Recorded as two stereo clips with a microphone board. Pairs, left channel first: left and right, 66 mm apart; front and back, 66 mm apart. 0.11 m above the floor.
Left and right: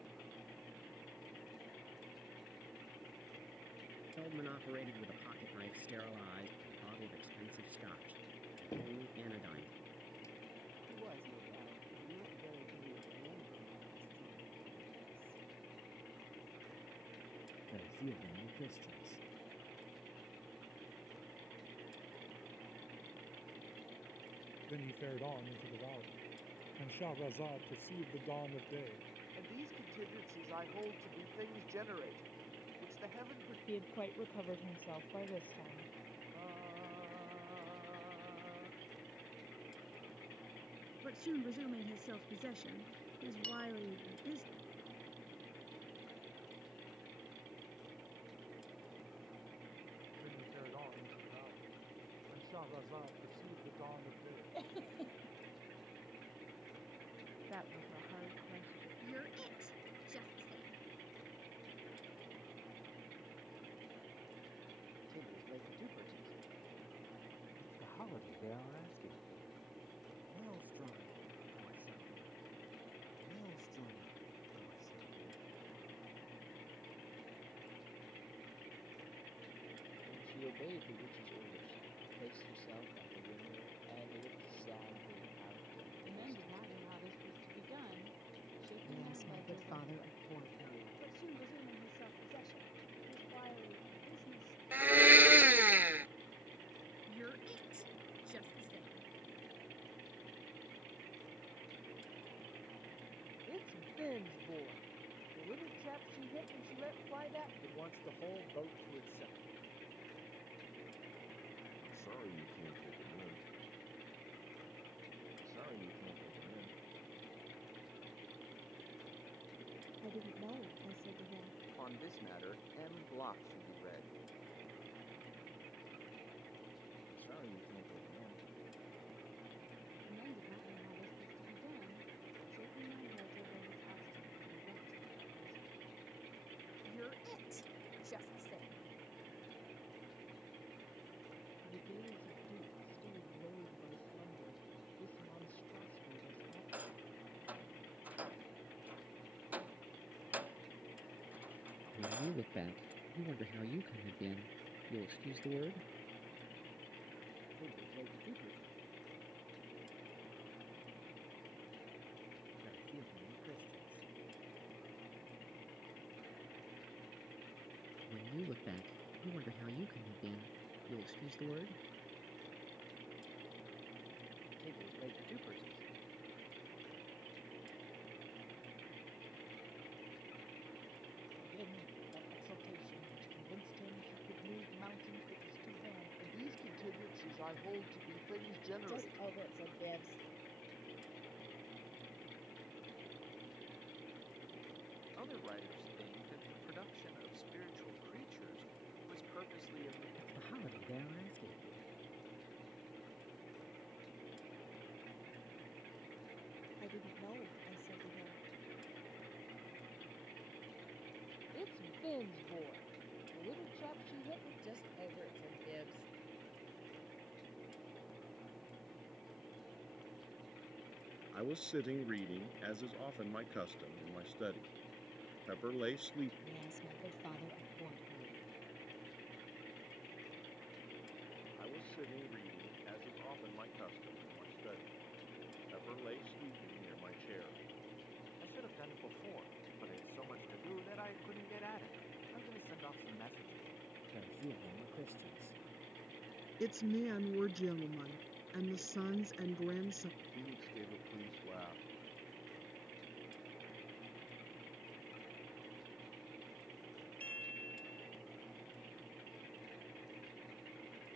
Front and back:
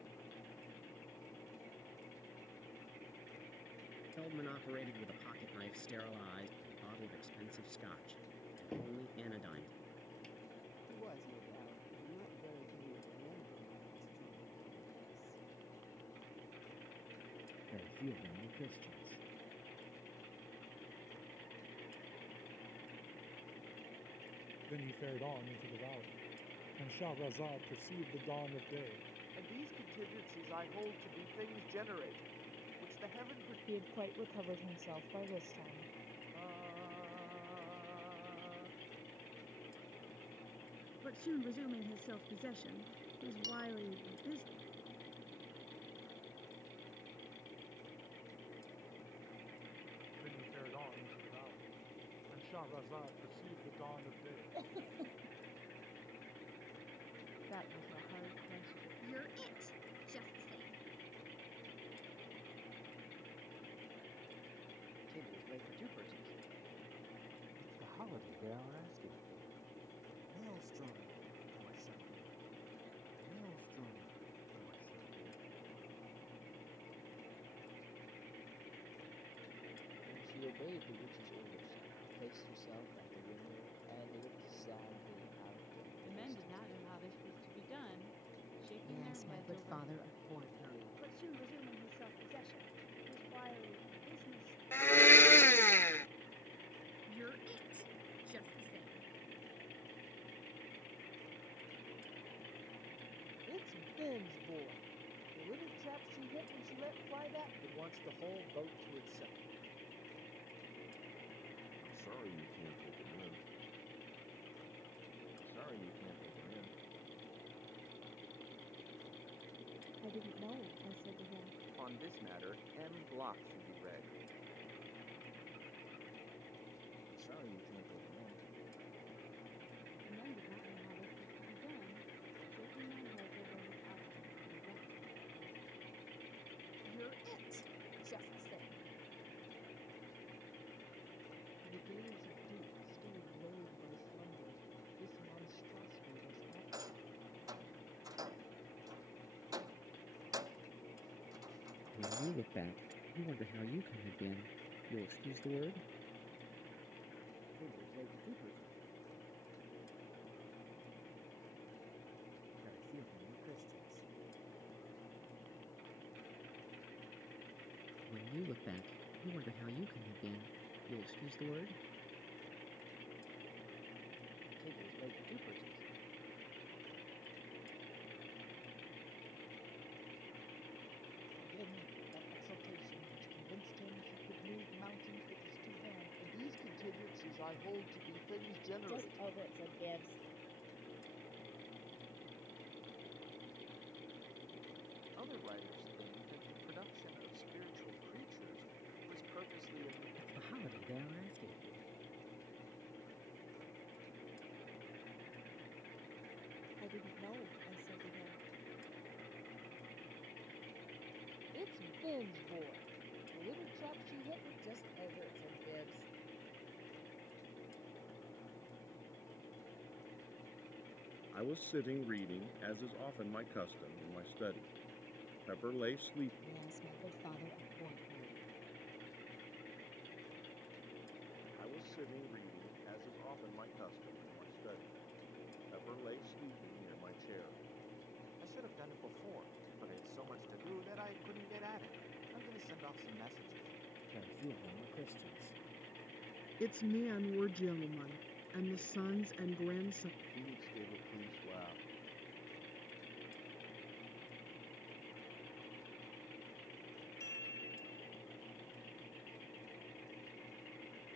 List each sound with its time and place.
4.2 s a man speaking: 60° right
8.7 s a cupboard door: 75° left
10.9 s a woman speaking: 35° right
17.7 s a man speaking: 60° left
24.7 s a man speaking: 40° left
29.4 s a woman speaking: 130° right
33.7 s a woman speaking: 150° left
36.3 s singing: 120° right
41.0 s a woman speaking: 35° right
43.4 s a bell: 160° left
50.2 s a man speaking: 85° right
54.5 s a giggle: 175° left
57.5 s a woman speaking: 30° right
59.0 s a woman speaking: 50° right
65.1 s a man speaking: 90° right
67.6 s a woman speaking: 140° left
70.2 s a man speaking: 155° right
73.2 s a man speaking: 65° left
80.1 s a man speaking: 20° left
86.0 s a woman speaking: 75° right
88.8 s a woman speaking: 90° left
91.0 s a woman speaking: 80° left
94.7 s a blender: 40° right
97.1 s a woman speaking: 140° right
103.5 s a woman speaking: 160° right
107.6 s a man speaking: 145° left
111.8 s a man speaking: 45° left
115.4 s a man speaking: 60° right
120.0 s a woman speaking: 130° right
121.6 s a man speaking: 130° left
127.1 s a man speaking: 25° left
130.0 s a woman speaking: 60° right
136.8 s a woman speaking: 5° right
141.6 s a woman speaking: 25° left
146.7 s a rattle: 155° right
151.9 s a man speaking: 30° right
157.6 s a man speaking: 130° right
162.6 s a man speaking: 160° right
168.1 s a man speaking: 35° right
174.6 s a man speaking: 10° left
181.4 s a man speaking: 15° right
186.2 s a woman speaking: 15° right
188.9 s a woman speaking: 50° left
195.2 s a man speaking: 170° right
200.2 s a woman speaking: 130° left
206.8 s a woman speaking: 45° left
211.5 s a woman speaking: 160° left
214.6 s a woman speaking: 20° right
221.3 s a man speaking: 25° right
226.4 s a woman speaking: 5° left
231.6 s a man speaking: 20° left
238.4 s a man speaking: 150° left
244.1 s a man speaking: 45° right
246.6 s a woman speaking: 10° right
250.2 s a man speaking: 5° left
257.2 s a chime: 25° left